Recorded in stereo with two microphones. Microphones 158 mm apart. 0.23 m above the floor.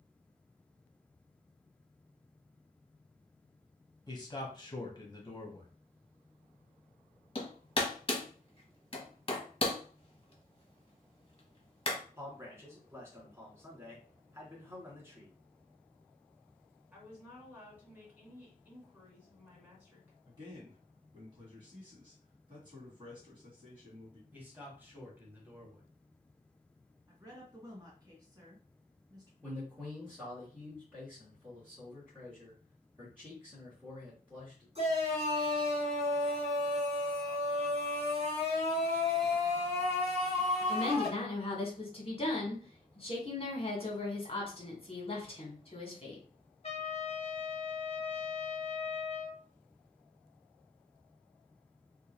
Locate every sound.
4.1 s a man speaking: 30° left (ahead or behind), 1.0 m
7.3 s hammering: 35° left (ahead or behind), 1.0 m
12.2 s a man speaking: 15° right (ahead or behind), 2 m
16.9 s a woman speaking: 15° right (ahead or behind), 2.5 m
20.2 s a man speaking: 30° right (ahead or behind), 2 m
24.3 s a man speaking: 15° right (ahead or behind), 1.5 m
27.1 s a woman speaking: 25° right (ahead or behind), 1.8 m
29.4 s a man speaking: 10° right (ahead or behind), 2 m
34.8 s a shout: 45° right (ahead or behind), 2 m
40.6 s a woman speaking: 40° left (ahead or behind), 1.7 m
46.6 s a trumpet: 45° left (ahead or behind), 0.7 m